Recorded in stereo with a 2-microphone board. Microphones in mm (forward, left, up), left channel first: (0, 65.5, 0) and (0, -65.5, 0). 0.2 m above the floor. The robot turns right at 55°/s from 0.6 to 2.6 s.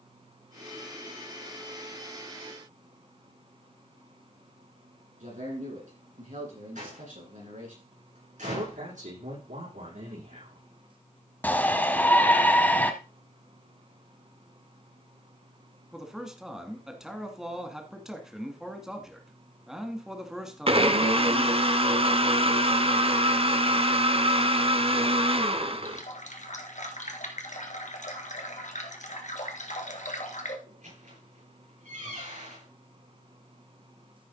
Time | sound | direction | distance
5.2 | a man speaking | 75° right (ahead or behind) | 9 m
6.8 | a door slam | 70° right (ahead or behind) | 8 m
8.5 | a man speaking | 80° right | 8.5 m
11.4 | a shout | 15° left (ahead or behind) | 1.1 m
15.9 | a man speaking | 5° right (ahead or behind) | 2.0 m
20.7 | a blender | 45° right (ahead or behind) | 0.7 m
25.9 | a running tap | 70° left (ahead or behind) | 1.9 m
30.7 | a squeak | 70° right (ahead or behind) | 8 m